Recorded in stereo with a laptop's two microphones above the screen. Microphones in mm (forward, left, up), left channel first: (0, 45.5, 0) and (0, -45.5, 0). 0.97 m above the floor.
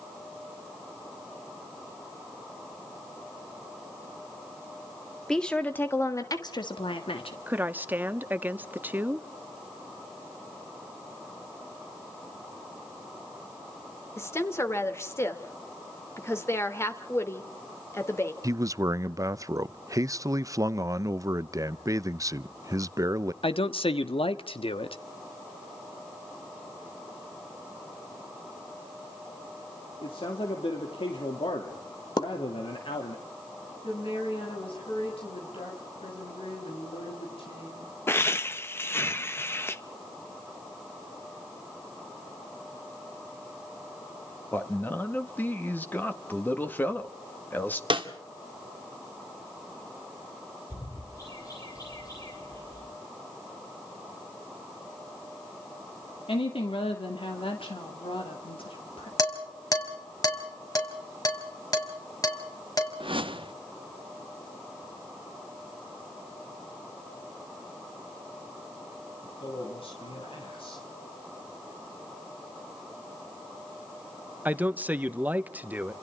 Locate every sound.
5.3 s a woman speaking: 5° left (ahead or behind), 1.8 m; by 7.4 s 80° left, 1.8 m
7.5 s a woman speaking: 20° right (ahead or behind), 1.5 m
14.2 s a woman speaking: 30° left (ahead or behind), 3 m
18.4 s a man speaking: 35° right (ahead or behind), 0.6 m
23.4 s a man speaking: 80° left, 1.4 m
30.0 s a man speaking: 75° left (ahead or behind), 2.5 m
32.2 s a pop: 45° left (ahead or behind), 1.4 m
33.8 s a woman speaking: 85° left, 8 m
38.1 s laughter: 25° left (ahead or behind), 0.7 m
44.5 s a man speaking: 20° left (ahead or behind), 1.8 m
47.9 s a snare drum: 65° right (ahead or behind), 2 m
50.7 s a bird: 40° left (ahead or behind), 9.5 m
56.3 s a woman speaking: 70° left (ahead or behind), 2.5 m
59.2 s dishes clattering: 40° left (ahead or behind), 5 m
63.0 s a whoosh: 70° right (ahead or behind), 1.1 m
69.2 s a man speaking: 80° left, 6 m
74.5 s a man speaking: 20° right (ahead or behind), 1.1 m